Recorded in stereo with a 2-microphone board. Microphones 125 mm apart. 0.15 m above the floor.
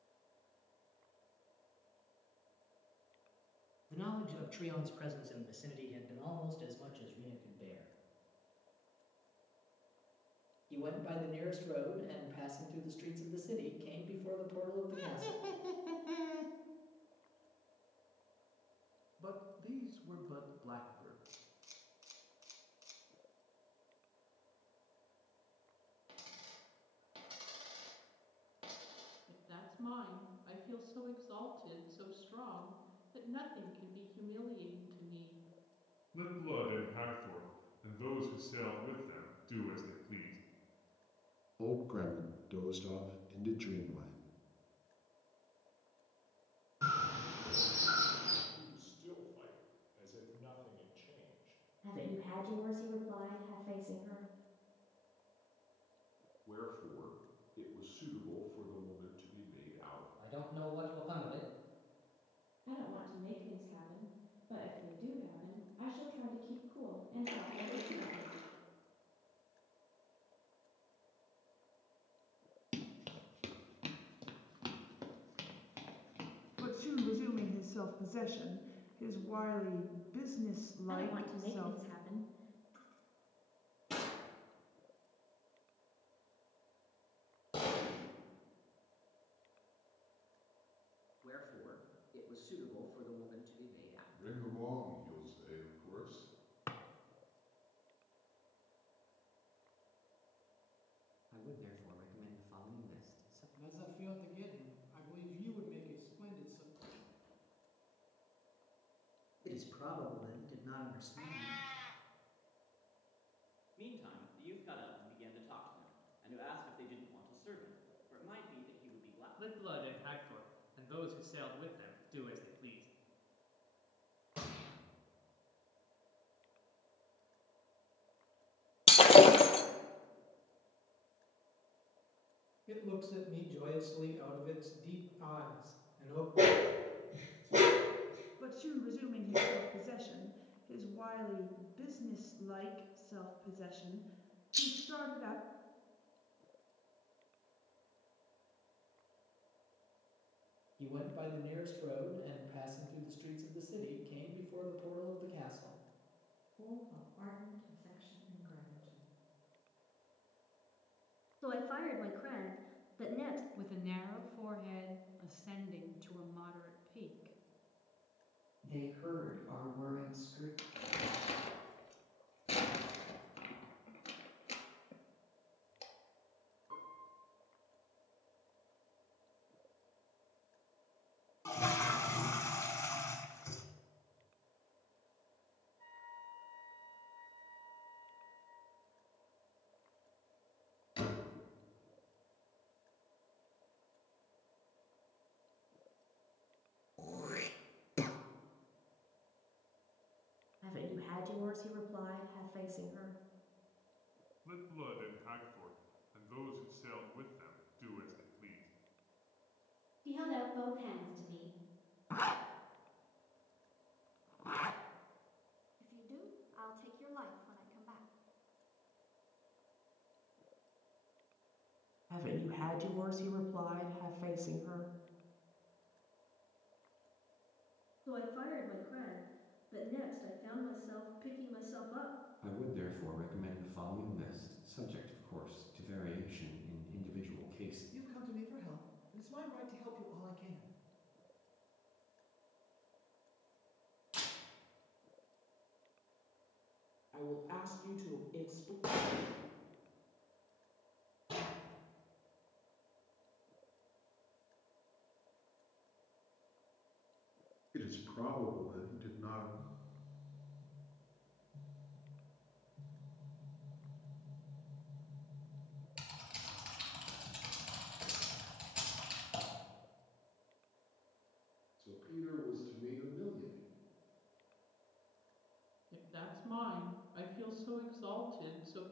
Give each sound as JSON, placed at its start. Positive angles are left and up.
{"t": 3.9, "sound": "a man speaking", "side_deg": 10, "distance_m": 1.3}
{"t": 10.7, "sound": "a man speaking", "side_deg": 5, "distance_m": 3.5}
{"t": 14.9, "sound": "laughter", "side_deg": 10, "distance_m": 1.3}
{"t": 19.2, "sound": "a man speaking", "side_deg": -40, "distance_m": 1.5}
{"t": 21.2, "sound": "a camera shutter", "side_deg": -25, "distance_m": 1.3}
{"t": 26.1, "sound": "a dropped coin", "side_deg": -45, "distance_m": 2.0}
{"t": 29.3, "sound": "a woman speaking", "side_deg": -40, "distance_m": 1.6}
{"t": 36.1, "sound": "a man speaking", "side_deg": 35, "distance_m": 2.5}
{"t": 41.6, "sound": "a man speaking", "side_deg": 0, "distance_m": 1.2}
{"t": 46.8, "sound": "a bird", "side_deg": -25, "distance_m": 1.5}
{"t": 48.5, "sound": "a man speaking", "side_deg": 0, "distance_m": 4.0}
{"t": 51.8, "sound": "a woman speaking", "side_deg": -20, "distance_m": 2.0}
{"t": 56.5, "sound": "a man speaking", "side_deg": 25, "distance_m": 3.5}
{"t": 60.2, "sound": "a man speaking", "side_deg": -40, "distance_m": 4.0}
{"t": 62.7, "sound": "a woman speaking", "side_deg": -55, "distance_m": 2.0}
{"t": 67.2, "sound": "a splash", "side_deg": -60, "distance_m": 1.2}
{"t": 72.7, "sound": "running footsteps", "side_deg": -85, "distance_m": 1.0}
{"t": 76.6, "sound": "a woman speaking", "side_deg": 20, "distance_m": 1.1}
{"t": 80.9, "sound": "a woman speaking", "side_deg": 15, "distance_m": 1.6}
{"t": 82.7, "sound": "crushing", "side_deg": 0, "distance_m": 3.5}
{"t": 87.5, "sound": "a gunshot", "side_deg": 35, "distance_m": 2.0}
{"t": 91.2, "sound": "a man speaking", "side_deg": 30, "distance_m": 1.7}
{"t": 94.1, "sound": "a man speaking", "side_deg": 5, "distance_m": 4.5}
{"t": 96.7, "sound": "a drawer", "side_deg": 20, "distance_m": 0.6}
{"t": 101.3, "sound": "a man speaking", "side_deg": -25, "distance_m": 1.5}
{"t": 103.6, "sound": "a man speaking", "side_deg": 15, "distance_m": 1.7}
{"t": 106.8, "sound": "tearing paper", "side_deg": 0, "distance_m": 4.5}
{"t": 109.5, "sound": "a man speaking", "side_deg": 30, "distance_m": 2.0}
{"t": 111.2, "sound": "a cat meowing", "side_deg": 0, "distance_m": 1.4}
{"t": 113.8, "sound": "a man speaking", "side_deg": 20, "distance_m": 2.5}
{"t": 119.4, "sound": "a man speaking", "side_deg": -40, "distance_m": 1.4}
{"t": 124.4, "sound": "a gunshot", "side_deg": -10, "distance_m": 4.5}
{"t": 128.9, "sound": "breaking glass", "side_deg": 50, "distance_m": 0.7}
{"t": 132.7, "sound": "a man speaking", "side_deg": 0, "distance_m": 3.0}
{"t": 136.4, "sound": "a dog barking", "side_deg": -75, "distance_m": 2.5}
{"t": 138.4, "sound": "a woman speaking", "side_deg": 5, "distance_m": 1.2}
{"t": 144.5, "sound": "a rattle", "side_deg": -30, "distance_m": 1.1}
{"t": 150.8, "sound": "a man speaking", "side_deg": -45, "distance_m": 2.5}
{"t": 156.6, "sound": "a woman speaking", "side_deg": -5, "distance_m": 2.5}
{"t": 161.4, "sound": "a woman speaking", "side_deg": 10, "distance_m": 1.2}
{"t": 163.6, "sound": "a woman speaking", "side_deg": -5, "distance_m": 1.2}
{"t": 168.6, "sound": "a woman speaking", "side_deg": -60, "distance_m": 3.5}
{"t": 170.6, "sound": "crumpling", "side_deg": 60, "distance_m": 0.9}
{"t": 176.7, "sound": "a piano", "side_deg": -45, "distance_m": 1.8}
{"t": 181.4, "sound": "a toilet flushing", "side_deg": 25, "distance_m": 0.7}
{"t": 185.8, "sound": "a flute", "side_deg": 20, "distance_m": 3.0}
{"t": 191.0, "sound": "a door slam", "side_deg": 40, "distance_m": 2.0}
{"t": 197.0, "sound": "throat clearing", "side_deg": 25, "distance_m": 0.6}
{"t": 200.6, "sound": "a woman speaking", "side_deg": -25, "distance_m": 1.5}
{"t": 204.4, "sound": "a man speaking", "side_deg": -20, "distance_m": 1.1}
{"t": 210.1, "sound": "a woman speaking", "side_deg": -20, "distance_m": 4.0}
{"t": 212.1, "sound": "a zipper", "side_deg": 20, "distance_m": 0.6}
{"t": 215.8, "sound": "a woman speaking", "side_deg": -20, "distance_m": 1.1}
{"t": 222.1, "sound": "a woman speaking", "side_deg": -25, "distance_m": 1.2}
{"t": 228.1, "sound": "a woman speaking", "side_deg": 20, "distance_m": 2.0}
{"t": 232.4, "sound": "a man speaking", "side_deg": -10, "distance_m": 1.8}
{"t": 237.9, "sound": "a man speaking", "side_deg": 0, "distance_m": 2.5}
{"t": 244.1, "sound": "a camera shutter", "side_deg": -10, "distance_m": 4.5}
{"t": 247.1, "sound": "a woman speaking", "side_deg": 20, "distance_m": 2.5}
{"t": 248.8, "sound": "a gunshot", "side_deg": -10, "distance_m": 2.5}
{"t": 251.3, "sound": "knocking", "side_deg": -45, "distance_m": 4.0}
{"t": 257.7, "sound": "a man speaking", "side_deg": 20, "distance_m": 1.8}
{"t": 259.6, "sound": "a phone buzzing", "side_deg": -55, "distance_m": 2.5}
{"t": 266.0, "sound": "typing on a keyboard", "side_deg": -10, "distance_m": 2.5}
{"t": 271.8, "sound": "a man speaking", "side_deg": 5, "distance_m": 2.5}
{"t": 275.9, "sound": "a woman speaking", "side_deg": -45, "distance_m": 1.6}